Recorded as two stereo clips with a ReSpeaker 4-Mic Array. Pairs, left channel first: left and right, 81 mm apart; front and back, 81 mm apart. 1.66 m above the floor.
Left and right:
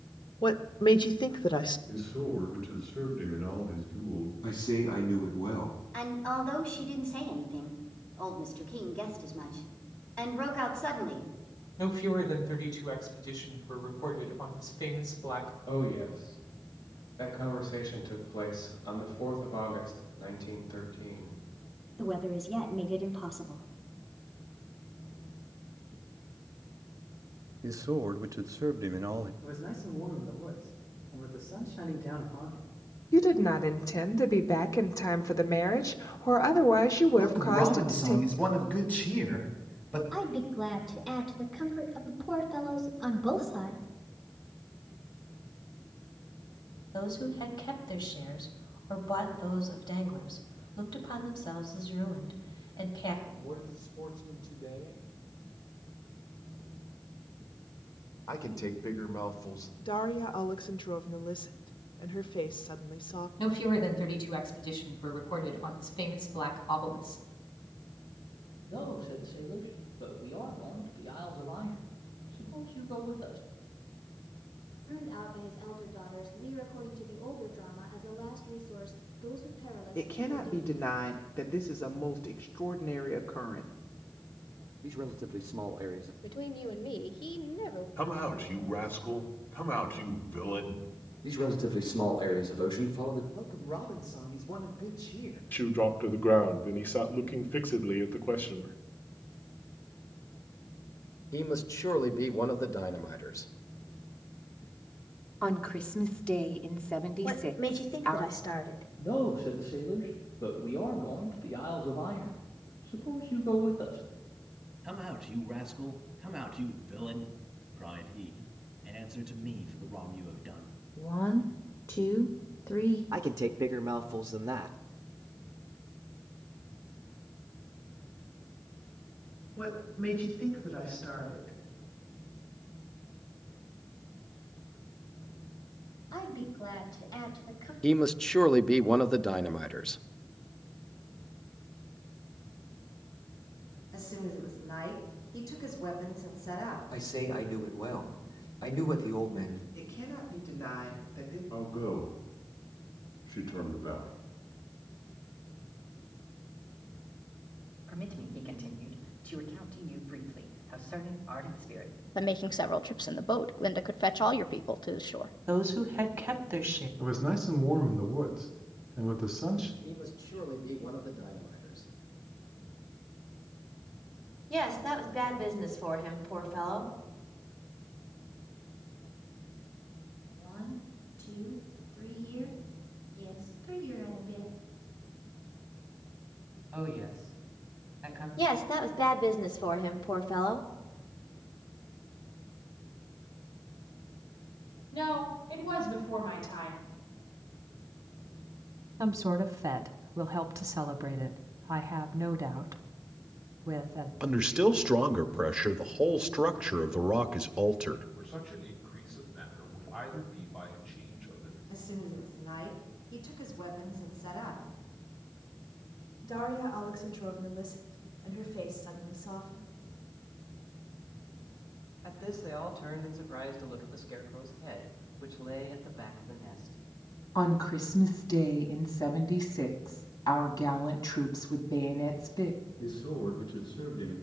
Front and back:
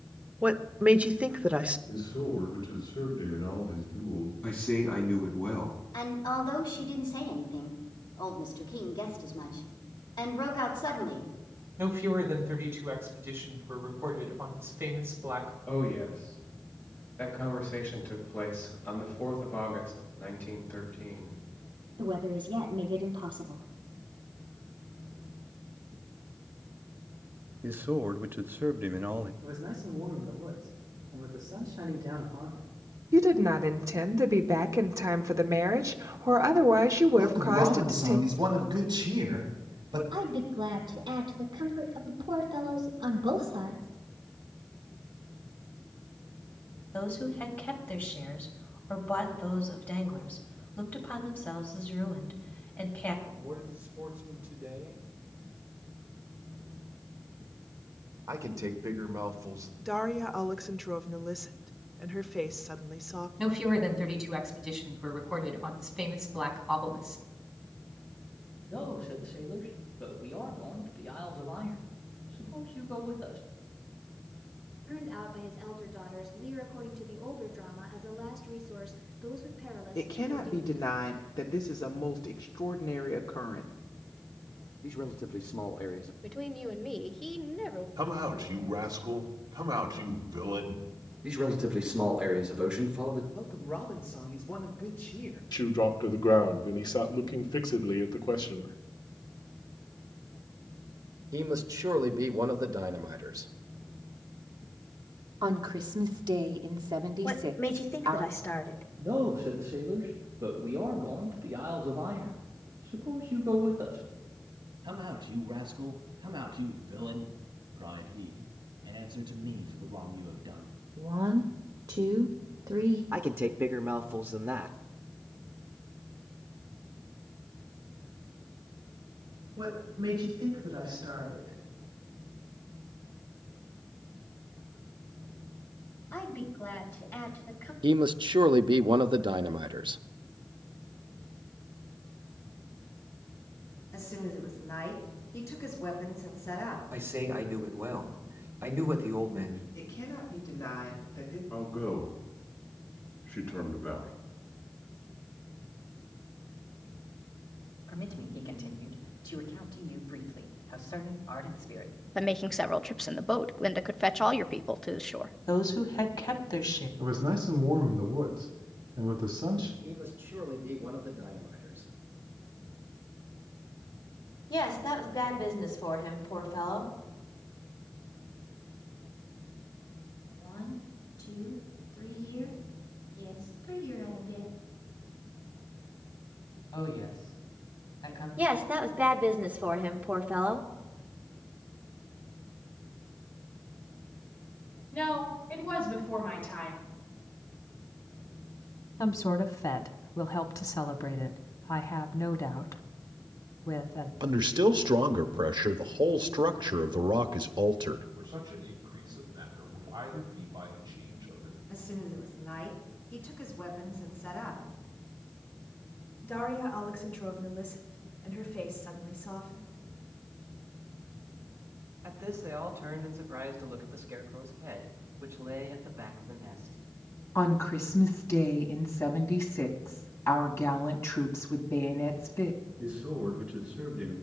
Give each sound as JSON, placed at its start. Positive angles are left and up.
{"t": 0.4, "sound": "a woman speaking", "azimuth_deg": 105, "distance_m": 0.8}
{"t": 1.9, "sound": "a man speaking", "azimuth_deg": 5, "distance_m": 5.5}
{"t": 4.4, "sound": "a man speaking", "azimuth_deg": 65, "distance_m": 3.0}
{"t": 5.9, "sound": "a woman speaking", "azimuth_deg": 15, "distance_m": 3.5}
{"t": 11.8, "sound": "a woman speaking", "azimuth_deg": 120, "distance_m": 3.0}
{"t": 15.7, "sound": "a man speaking", "azimuth_deg": 65, "distance_m": 7.5}
{"t": 22.0, "sound": "a woman speaking", "azimuth_deg": 180, "distance_m": 4.5}
{"t": 27.6, "sound": "a man speaking", "azimuth_deg": -125, "distance_m": 0.7}
{"t": 29.4, "sound": "a man speaking", "azimuth_deg": 145, "distance_m": 3.0}
{"t": 33.1, "sound": "a woman speaking", "azimuth_deg": 135, "distance_m": 1.1}
{"t": 37.2, "sound": "a man speaking", "azimuth_deg": 160, "distance_m": 5.5}
{"t": 40.1, "sound": "a woman speaking", "azimuth_deg": 180, "distance_m": 5.0}
{"t": 46.9, "sound": "a woman speaking", "azimuth_deg": 65, "distance_m": 3.0}
{"t": 53.2, "sound": "a man speaking", "azimuth_deg": 105, "distance_m": 6.5}
{"t": 58.3, "sound": "a man speaking", "azimuth_deg": 130, "distance_m": 1.3}
{"t": 59.8, "sound": "a woman speaking", "azimuth_deg": 90, "distance_m": 0.7}
{"t": 63.4, "sound": "a woman speaking", "azimuth_deg": 95, "distance_m": 3.5}
{"t": 68.6, "sound": "a man speaking", "azimuth_deg": 70, "distance_m": 6.5}
{"t": 74.9, "sound": "a woman speaking", "azimuth_deg": 90, "distance_m": 5.5}
{"t": 80.0, "sound": "a woman speaking", "azimuth_deg": 30, "distance_m": 1.0}
{"t": 84.8, "sound": "a man speaking", "azimuth_deg": -35, "distance_m": 0.8}
{"t": 86.2, "sound": "a woman speaking", "azimuth_deg": 85, "distance_m": 1.1}
{"t": 88.0, "sound": "a man speaking", "azimuth_deg": 155, "distance_m": 2.5}
{"t": 91.2, "sound": "a man speaking", "azimuth_deg": 100, "distance_m": 5.0}
{"t": 93.3, "sound": "a man speaking", "azimuth_deg": 60, "distance_m": 1.7}
{"t": 95.5, "sound": "a man speaking", "azimuth_deg": 25, "distance_m": 1.3}
{"t": 101.3, "sound": "a man speaking", "azimuth_deg": 140, "distance_m": 1.1}
{"t": 105.4, "sound": "a woman speaking", "azimuth_deg": 165, "distance_m": 1.2}
{"t": 107.2, "sound": "a woman speaking", "azimuth_deg": 55, "distance_m": 1.6}
{"t": 109.0, "sound": "a man speaking", "azimuth_deg": 135, "distance_m": 2.5}
{"t": 114.8, "sound": "a man speaking", "azimuth_deg": -175, "distance_m": 3.0}
{"t": 121.0, "sound": "a woman speaking", "azimuth_deg": 145, "distance_m": 0.9}
{"t": 123.1, "sound": "a man speaking", "azimuth_deg": -135, "distance_m": 0.6}
{"t": 129.6, "sound": "a woman speaking", "azimuth_deg": 165, "distance_m": 5.0}
{"t": 136.1, "sound": "a woman speaking", "azimuth_deg": 60, "distance_m": 3.5}
{"t": 137.8, "sound": "a man speaking", "azimuth_deg": 175, "distance_m": 0.5}
{"t": 143.9, "sound": "a woman speaking", "azimuth_deg": 50, "distance_m": 6.5}
{"t": 146.9, "sound": "a man speaking", "azimuth_deg": 120, "distance_m": 3.0}
{"t": 149.7, "sound": "a woman speaking", "azimuth_deg": 40, "distance_m": 6.5}
{"t": 151.5, "sound": "a man speaking", "azimuth_deg": 65, "distance_m": 5.5}
{"t": 157.9, "sound": "a man speaking", "azimuth_deg": 20, "distance_m": 3.0}
{"t": 162.2, "sound": "a woman speaking", "azimuth_deg": 85, "distance_m": 0.6}
{"t": 165.5, "sound": "a woman speaking", "azimuth_deg": -30, "distance_m": 1.5}
{"t": 167.0, "sound": "a man speaking", "azimuth_deg": -170, "distance_m": 1.5}
{"t": 169.8, "sound": "a man speaking", "azimuth_deg": 115, "distance_m": 5.5}
{"t": 174.5, "sound": "a woman speaking", "azimuth_deg": 5, "distance_m": 3.5}
{"t": 180.3, "sound": "a woman speaking", "azimuth_deg": 30, "distance_m": 7.5}
{"t": 186.7, "sound": "a man speaking", "azimuth_deg": -5, "distance_m": 4.0}
{"t": 188.4, "sound": "a woman speaking", "azimuth_deg": 110, "distance_m": 1.5}
{"t": 194.9, "sound": "a woman speaking", "azimuth_deg": 65, "distance_m": 7.5}
{"t": 199.0, "sound": "a woman speaking", "azimuth_deg": -40, "distance_m": 1.1}
{"t": 204.2, "sound": "a man speaking", "azimuth_deg": -170, "distance_m": 1.0}
{"t": 208.2, "sound": "a man speaking", "azimuth_deg": 165, "distance_m": 3.5}
{"t": 211.7, "sound": "a woman speaking", "azimuth_deg": 65, "distance_m": 5.5}
{"t": 216.2, "sound": "a woman speaking", "azimuth_deg": 65, "distance_m": 4.5}
{"t": 222.0, "sound": "a man speaking", "azimuth_deg": 120, "distance_m": 5.0}
{"t": 227.3, "sound": "a woman speaking", "azimuth_deg": 55, "distance_m": 2.5}
{"t": 232.8, "sound": "a man speaking", "azimuth_deg": 100, "distance_m": 7.5}